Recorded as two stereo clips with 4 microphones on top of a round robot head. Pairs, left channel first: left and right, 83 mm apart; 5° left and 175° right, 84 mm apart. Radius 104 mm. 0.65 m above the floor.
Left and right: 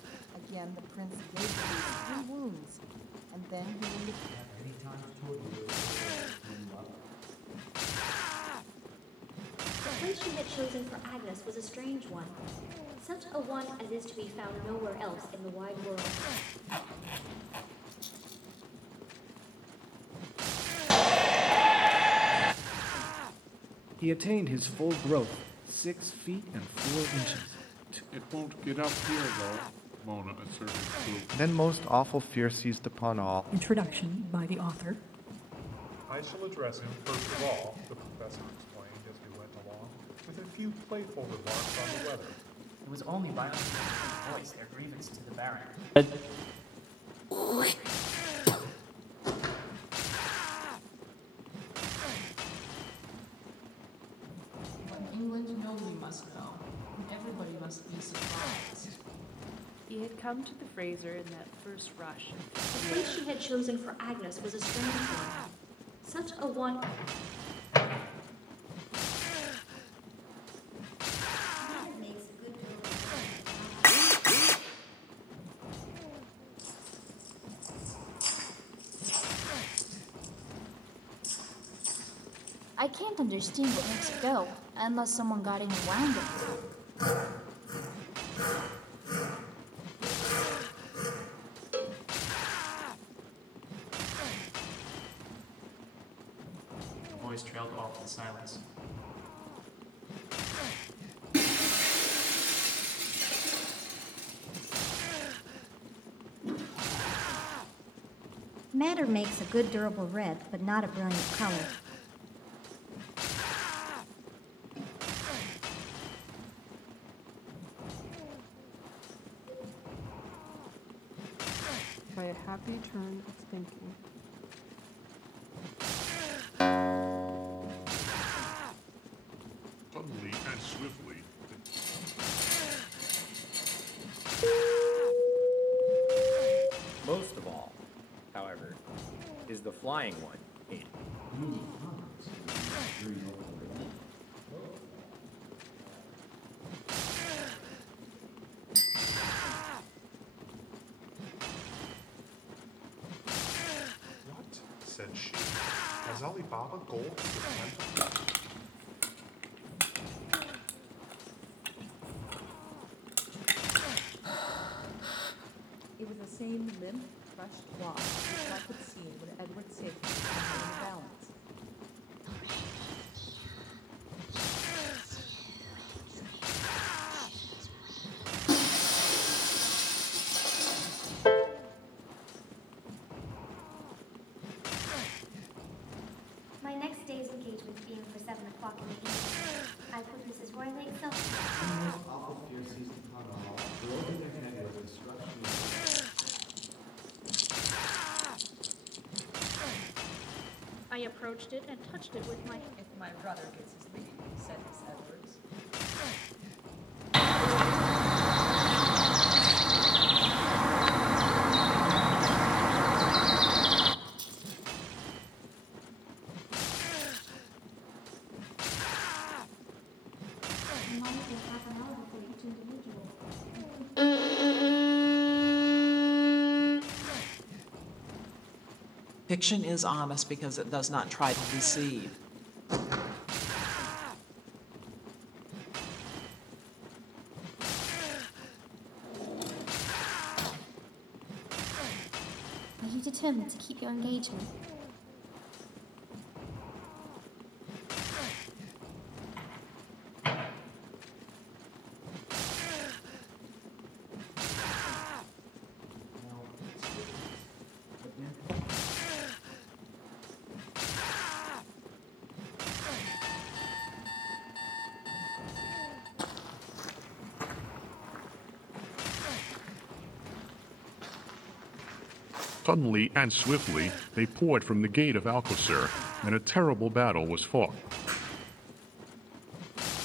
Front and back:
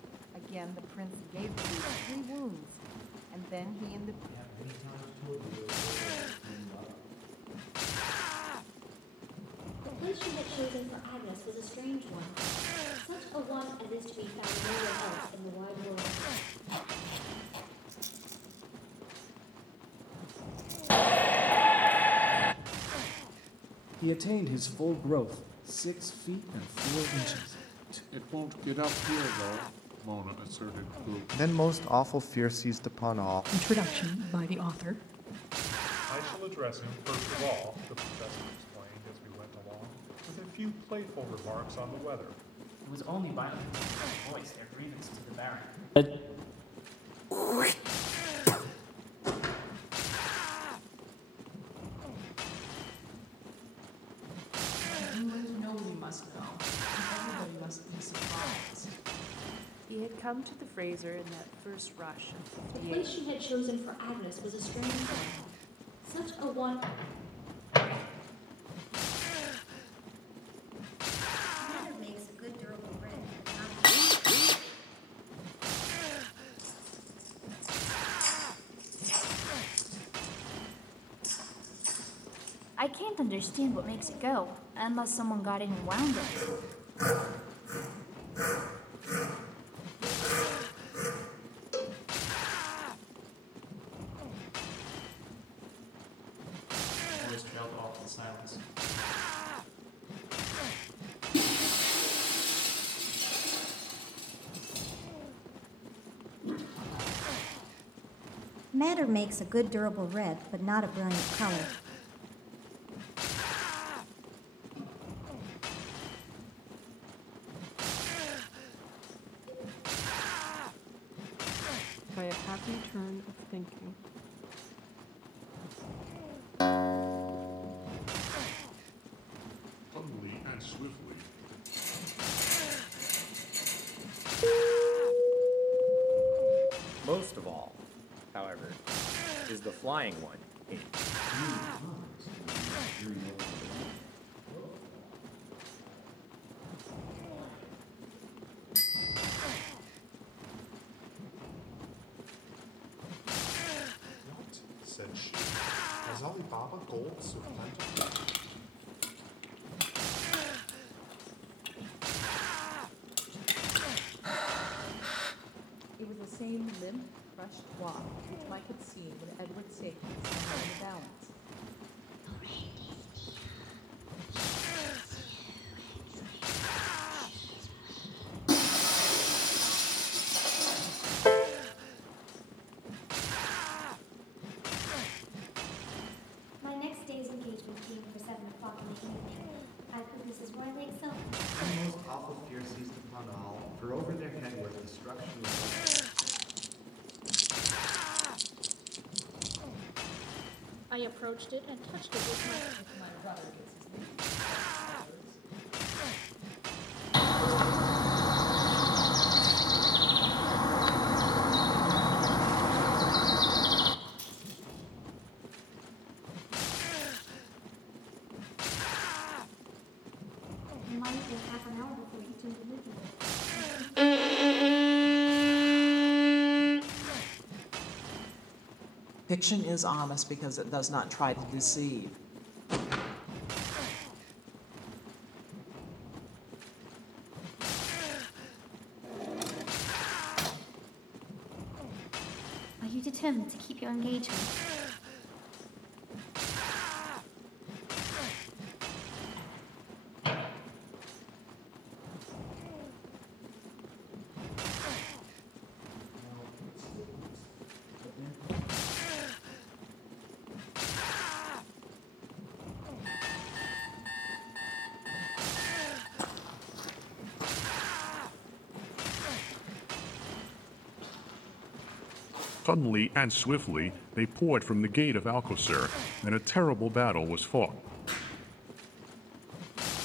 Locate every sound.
0.3 s a woman speaking: 105° right, 0.9 m
4.2 s a man speaking: 25° right, 7 m
9.8 s a woman speaking: 5° right, 2 m
16.3 s tape being pulled: 20° left, 2.5 m
17.9 s a rattle: 125° left, 2.0 m
20.9 s a shout: 15° right, 0.6 m
24.0 s a man speaking: 20° right, 0.8 m
28.1 s a man speaking: 155° right, 0.8 m
31.3 s a man speaking: 25° left, 0.6 m
33.5 s a man speaking: 110° right, 1.0 m
36.1 s a man speaking: 120° right, 1.4 m
42.9 s a man speaking: 45° right, 3.5 m
46.0 s hammering: 5° right, 1.0 m
47.3 s throat clearing: 65° left, 0.7 m
49.2 s a whoosh: 55° left, 2 m
54.8 s a woman speaking: 55° left, 6 m
59.9 s a woman speaking: 150° left, 1.2 m
62.7 s a woman speaking: 5° right, 2.5 m
66.8 s a microwave: 45° left, 2.5 m
71.6 s a woman speaking: 95° left, 8.5 m
73.8 s a drill: 30° left, 1.0 m
76.6 s tearing paper: 75° left, 6 m
82.8 s a woman speaking: 60° right, 1.2 m
86.3 s sawing: 60° left, 9.5 m
91.7 s a cowbell: 35° right, 1.1 m
97.1 s a man speaking: 5° left, 6.5 m
101.3 s breaking glass: 15° right, 8 m
106.4 s a toilet flushing: 5° right, 6.5 m
108.7 s a woman speaking: 155° right, 0.9 m
114.8 s a snare drum: 5° left, 10 m
119.5 s a cowbell: 30° left, 9.5 m
122.2 s a woman speaking: 55° left, 0.7 m
126.6 s a guitar: 10° left, 0.8 m
129.9 s a man speaking: straight ahead, 2.5 m
131.7 s a rattle: 60° left, 2 m
134.4 s an alarm: 90° left, 0.8 m
137.0 s a man speaking: 140° left, 0.9 m
141.3 s a man speaking: 30° left, 7.5 m
144.5 s a man speaking: 15° right, 8.5 m
148.8 s a bicycle bell: 50° right, 2.5 m
154.2 s a man speaking: 15° left, 2.5 m
157.9 s crushing: 25° right, 1.2 m
164.2 s breathing: 85° left, 1.0 m
166.0 s a woman speaking: 45° left, 1.3 m
172.3 s whispering: 50° right, 3 m
178.5 s breaking glass: 50° left, 8 m
181.2 s a piano: 55° left, 0.6 m
186.6 s a woman speaking: 15° right, 5 m
191.5 s a man speaking: 85° left, 7 m
195.9 s chewing: 95° left, 0.6 m
200.9 s a woman speaking: 170° left, 0.9 m
202.8 s a woman speaking: 5° right, 4.5 m
207.1 s a bird: 10° right, 1.1 m
214.1 s a rattle: 70° right, 3 m
220.9 s a woman speaking: 70° left, 6.5 m
224.0 s a violin: 95° left, 1.4 m
229.3 s a woman speaking: 5° left, 1.3 m
232.7 s a whoosh: 85° right, 0.8 m
239.0 s a drawer: 95° left, 2.5 m
242.8 s a woman speaking: 75° right, 1.4 m
249.4 s a microwave: 20° left, 5 m
256.2 s a man speaking: 15° left, 4.5 m
258.5 s a thud: 15° right, 7 m
263.1 s an alarm clock: 70° left, 1.9 m
266.2 s footsteps: 60° left, 1.4 m; by 272.6 s straight ahead, 7 m
272.6 s a man speaking: 35° right, 0.5 m
277.8 s a crack: 30° right, 4 m